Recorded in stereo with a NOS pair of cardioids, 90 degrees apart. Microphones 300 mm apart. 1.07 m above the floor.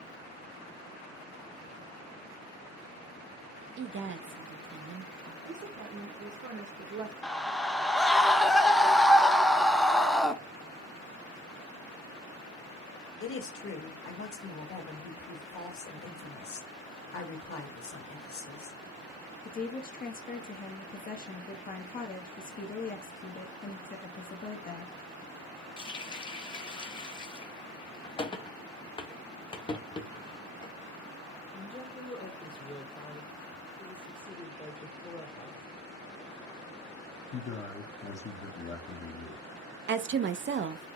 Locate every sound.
3.8 s a woman speaking: 40° right, 0.6 m
5.5 s a woman speaking: 45° right, 0.9 m
7.2 s a scream: straight ahead, 0.6 m
13.2 s a woman speaking: 45° left, 1.2 m
19.4 s a woman speaking: 30° left, 0.6 m
25.8 s a running tap: 20° left, 0.5 m
31.5 s a woman speaking: 20° left, 0.9 m
37.3 s a man speaking: 40° left, 0.8 m
39.9 s a woman speaking: 40° right, 0.5 m